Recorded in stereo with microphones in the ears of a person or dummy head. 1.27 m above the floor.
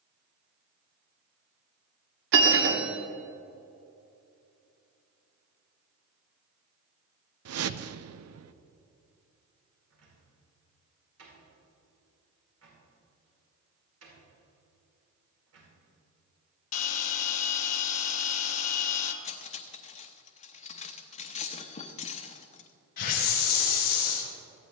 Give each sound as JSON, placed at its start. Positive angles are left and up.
{"t": 2.3, "sound": "a bell", "side_deg": -60, "distance_m": 1.2}
{"t": 7.5, "sound": "a whoosh", "side_deg": -70, "distance_m": 0.5}
{"t": 9.9, "sound": "a cupboard door", "side_deg": -85, "distance_m": 5.0}
{"t": 16.7, "sound": "a bell", "side_deg": 45, "distance_m": 1.3}
{"t": 19.2, "sound": "cutlery clinking", "side_deg": 35, "distance_m": 0.8}
{"t": 23.0, "sound": "a hiss", "side_deg": 55, "distance_m": 3.5}